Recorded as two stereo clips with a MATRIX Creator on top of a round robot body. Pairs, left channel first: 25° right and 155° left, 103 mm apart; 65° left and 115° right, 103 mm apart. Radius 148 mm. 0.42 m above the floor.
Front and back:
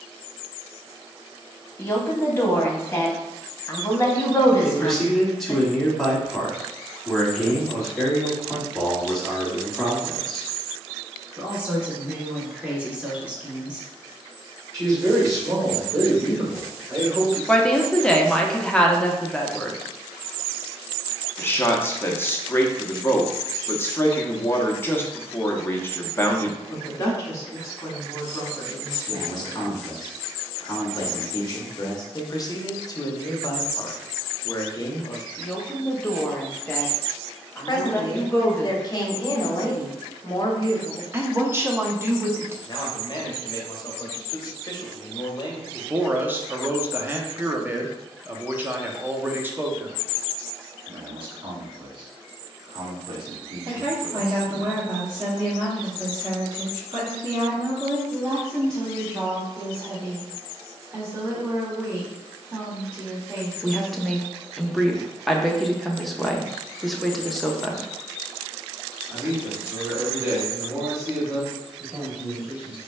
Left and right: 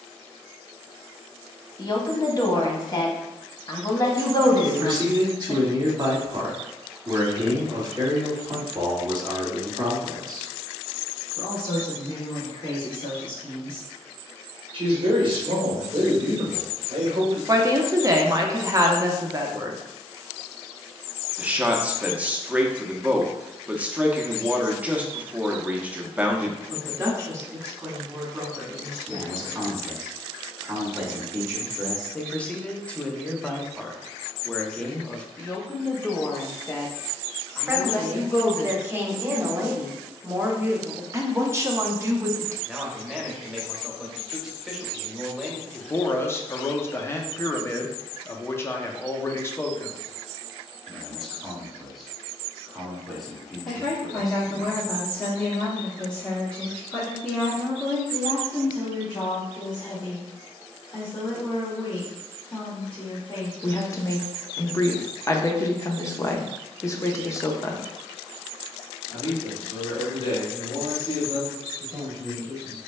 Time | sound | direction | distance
1.8 | a woman speaking | 35° left | 1.0 m
4.6 | a man speaking | 110° right | 1.5 m
11.4 | a woman speaking | 85° left | 1.9 m
14.7 | a man speaking | 145° right | 1.7 m
17.5 | a woman speaking | 95° right | 0.8 m
21.4 | a man speaking | 55° right | 0.8 m
26.7 | a woman speaking | 65° right | 1.3 m
29.1 | a man speaking | 55° right | 0.9 m
32.1 | a man speaking | 5° right | 0.8 m
35.4 | a woman speaking | 40° left | 1.2 m
37.7 | a woman speaking | 50° right | 1.0 m
41.1 | a woman speaking | 155° right | 0.9 m
42.6 | a man speaking | 30° right | 1.1 m
45.7 | a man speaking | 105° left | 0.8 m
50.9 | a man speaking | 155° left | 1.6 m
53.6 | a woman speaking | 135° left | 1.5 m
58.1 | a woman speaking | 100° left | 1.4 m
63.6 | a woman speaking | 65° left | 0.8 m
69.1 | a man speaking | 100° left | 1.8 m
71.8 | a man speaking | 135° right | 1.9 m